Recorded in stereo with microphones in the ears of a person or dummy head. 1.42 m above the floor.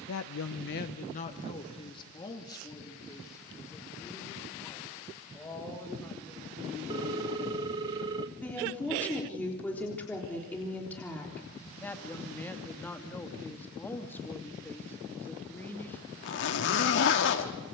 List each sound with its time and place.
0.1 s a woman speaking: 60° left (ahead or behind), 0.8 m; by 6.8 s 15° left (ahead or behind), 7.5 m
6.9 s a ringtone: 30° right (ahead or behind), 0.7 m
8.4 s a woman speaking: 10° left (ahead or behind), 3.5 m
11.8 s a woman speaking: 10° left (ahead or behind), 2.5 m
16.2 s a zipper: 60° left (ahead or behind), 1.9 m